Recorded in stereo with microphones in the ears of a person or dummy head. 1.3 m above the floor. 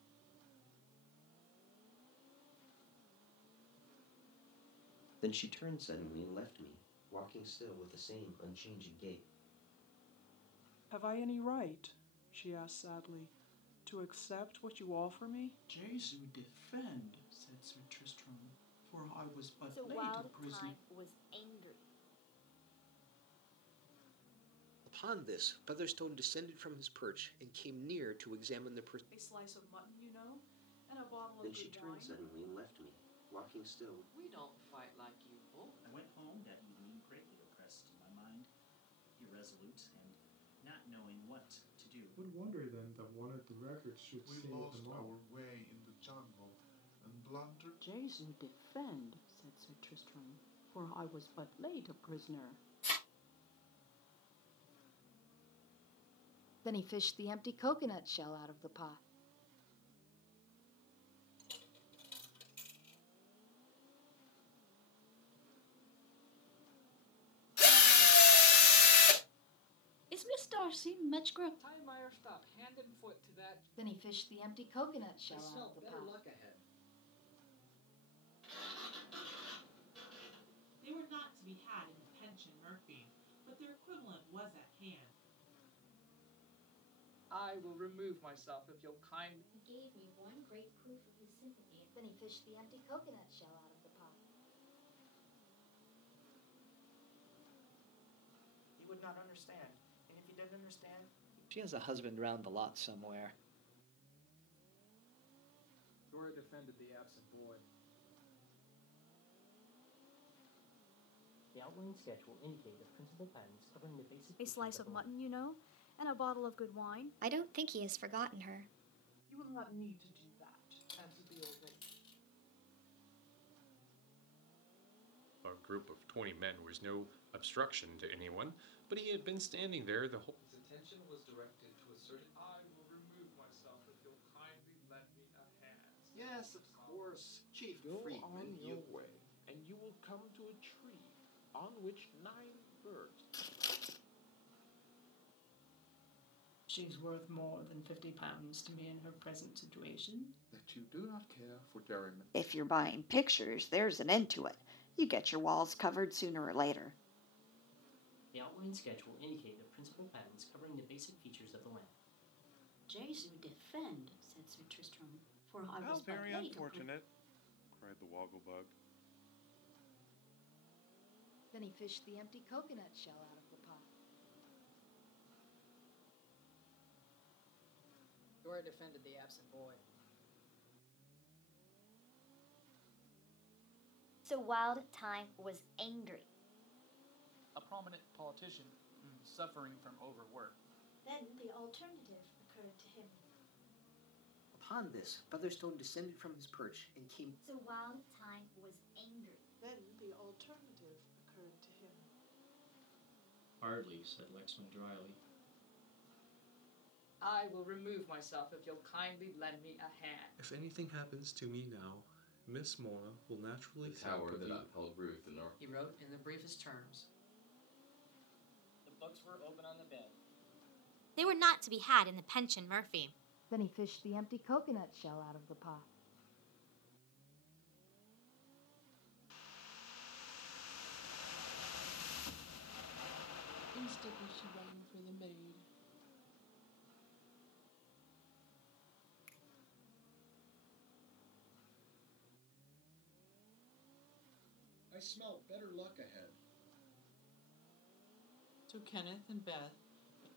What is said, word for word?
Then she turned suddenly and left me, walking still with the same unchanging gait. "Have I any right," she asked sadly, "to accept what you offer me?" "Jesu defend," said Sir Tristram, "for I was but so late a prisoner." was angry. Upon this, Featherstone descended from his perch and came near to examine the pr- A slice of mutton, you know, and a bottle of good wine. Then she turned suddenly and left me, walking still. "We don't fight like you folk." I went home that evening greatly oppressed in my mind, irresolute, and not knowing what to do. What wonder then that one of the records should we sing lost them all. Our way in the jungle and blundered. "Jesu defend," said Sir Tristram, "for I was but late a prisoner." Then he fished the empty coconut shell out of the pot. "Is Miss Darcy much grown?" "Tie Meyer, stop hand and foot to that." Then he fished the empty coconut shell out of the better pot. Luck ahead. They were not to be had in Pension Murphy, but their equivalent was at hand. "I will remove myself if you'll kind." He gave me one great proof of his sympathy. Then he fished the empty coconut shell out of the pot. He would not understand, and if he didn't understand... She has a husband round the lot somewhere. Dora defended the absent boy. The outline sketch will indicate the principal patterns covering the basic... A slice of mutton, you know, and a bottle of good wine. I don't think he has forgotten her. "You will not need to do that," answered the old lady. A group of twenty men was no obstruction to anyone, but he had been standing there the whole... His attention was directed to a certain... "I will remove myself if you'll kindly lend me a hand." "Yes, of course, Chief Freedman. Go on your you... way, and you will come to a tree on which nine birds..." "She's worth more than fifty pounds to me in her present situation." "That you do not care for dairymen." "If you're buying pictures, there's an end to it. You get your walls covered sooner or later." The outline sketch will indicate the principal patterns covering the basic features of the land. "Jesu defend," said Sir Tristram, "for I was but late." "How very unfortunate," cried the Wogglebug. Then he fished the empty coconut shell out of the pot. Dora defended the absent boy. So Wild Thyme was angry. "A prominent politician mm, suffering from overwork." Then the alternative occurred to him. Upon this, Featherstone descended from his perch and came... So Wild Thyme was angry. Then the alternative occurred to him. "Hardly," said Lexman dryly. "I will remove myself if you'll kindly lend me a hand." "If anything happens to me now, Miss Mora will naturally..." "The tower that upheld Ruth and North..." He wrote in the briefest terms. The books were open on the bed. They were not to be had in the Pension Murphy. Then he fished the empty coconut shell out of the pot. Instantly she ran for the maid. "I smell better luck ahead." So Kenneth and Beth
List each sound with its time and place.
5.2 s a man speaking: 65° left (ahead or behind), 0.9 m; by 9.3 s 40° left (ahead or behind), 4 m
10.9 s a woman speaking: 40° left (ahead or behind), 0.7 m
15.7 s a woman speaking: 55° left (ahead or behind), 3 m
19.7 s a woman speaking: 30° left (ahead or behind), 0.8 m
24.9 s a man speaking: 45° right (ahead or behind), 0.7 m
29.1 s a woman speaking: 65° left (ahead or behind), 2.5 m
31.4 s a man speaking: 5° left (ahead or behind), 8.5 m
34.1 s a woman speaking: centre (ahead or behind), 3 m
35.8 s a man speaking: 50° left (ahead or behind), 6 m
42.2 s a man speaking: 50° right (ahead or behind), 1.9 m
44.2 s a man speaking: 30° left (ahead or behind), 5 m
47.8 s a woman speaking: 20° left (ahead or behind), 0.7 m
52.8 s a thud: 30° left (ahead or behind), 6.5 m
56.6 s a woman speaking: 20° left (ahead or behind), 0.8 m
61.4 s a dropped coin: 10° left (ahead or behind), 9 m
67.6 s a drill: 50° left (ahead or behind), 1.2 m
70.1 s a woman speaking: centre (ahead or behind), 1.5 m
71.6 s a man speaking: 20° left (ahead or behind), 2.5 m
73.8 s a woman speaking: 25° left (ahead or behind), 3 m
75.3 s a man speaking: 40° left (ahead or behind), 3 m
78.4 s a sliding door: centre (ahead or behind), 6 m
80.8 s a woman speaking: 40° right (ahead or behind), 4 m
87.3 s a woman speaking: 10° right (ahead or behind), 2 m
89.5 s a woman speaking: 35° right (ahead or behind), 3 m
92.0 s a woman speaking: 20° left (ahead or behind), 4 m
98.8 s a man speaking: 70° left (ahead or behind), 2.5 m
101.5 s a man speaking: 40° right (ahead or behind), 0.8 m
106.1 s a man speaking: 70° left (ahead or behind), 1.3 m
111.5 s a man speaking: 25° left (ahead or behind), 0.9 m
114.4 s a woman speaking: 80° left, 0.7 m
117.2 s a woman speaking: 45° right (ahead or behind), 0.7 m
119.3 s a woman speaking: 50° left (ahead or behind), 1.8 m
120.8 s a dropped coin: 25° left (ahead or behind), 3 m
125.4 s a man speaking: 55° right (ahead or behind), 0.8 m
130.4 s a man speaking: 65° left (ahead or behind), 3 m
132.3 s a woman speaking: 60° left (ahead or behind), 3.5 m
136.1 s a man speaking: 10° left (ahead or behind), 8.5 m
137.8 s a man speaking: 40° left (ahead or behind), 1.0 m
143.3 s scissors: 15° left (ahead or behind), 0.9 m
146.7 s a woman speaking: 25° left (ahead or behind), 3 m
150.5 s a man speaking: 15° left (ahead or behind), 1.9 m
152.3 s a woman speaking: 15° left (ahead or behind), 0.5 m
158.3 s a man speaking: 75° left (ahead or behind), 2 m
162.9 s a woman speaking: 5° right (ahead or behind), 3.5 m
165.8 s a man speaking: 45° left (ahead or behind), 0.5 m
171.5 s a woman speaking: 50° left (ahead or behind), 1.2 m
178.4 s a man speaking: 15° left (ahead or behind), 1.7 m
184.2 s a woman speaking: centre (ahead or behind), 0.8 m
187.6 s a man speaking: 15° right (ahead or behind), 0.7 m
191.1 s a woman speaking: 25° left (ahead or behind), 3.5 m
194.5 s a man speaking: 60° left (ahead or behind), 1.4 m
197.4 s a woman speaking: 15° left (ahead or behind), 6.5 m
199.6 s a woman speaking: 20° right (ahead or behind), 2.5 m
203.6 s a man speaking: 35° right (ahead or behind), 5.5 m
207.2 s a woman speaking: 40° left (ahead or behind), 3.5 m
210.4 s a man speaking: 60° right (ahead or behind), 1.2 m
213.8 s a man speaking: 50° left (ahead or behind), 2 m
215.6 s a man speaking: 50° left (ahead or behind), 3 m
218.8 s a man speaking: 35° left (ahead or behind), 1.9 m
221.2 s a woman speaking: 80° right, 0.5 m
223.5 s a woman speaking: 80° left, 0.6 m
229.3 s a whoosh: 75° left (ahead or behind), 0.8 m
233.7 s a woman speaking: 30° left (ahead or behind), 1.6 m
239.3 s a finger snap: 20° left (ahead or behind), 1.5 m
244.9 s a man speaking: 40° right (ahead or behind), 6 m
248.7 s a woman speaking: 20° left (ahead or behind), 1.6 m